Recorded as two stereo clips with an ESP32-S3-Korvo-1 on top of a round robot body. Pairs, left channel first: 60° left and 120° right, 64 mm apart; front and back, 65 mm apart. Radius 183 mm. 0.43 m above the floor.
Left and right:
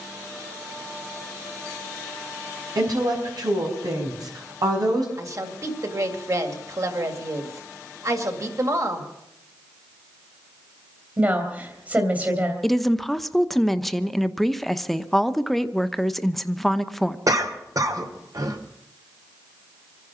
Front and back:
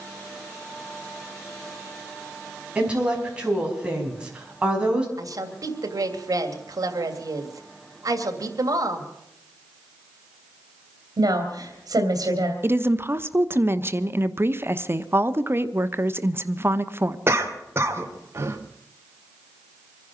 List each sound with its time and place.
2.8 s a woman speaking: 105° right, 5 m
5.2 s a woman speaking: 155° right, 2.5 m
11.2 s a woman speaking: 175° right, 2.5 m
12.6 s a woman speaking: 145° left, 1.2 m
17.3 s a cough: 135° right, 2.5 m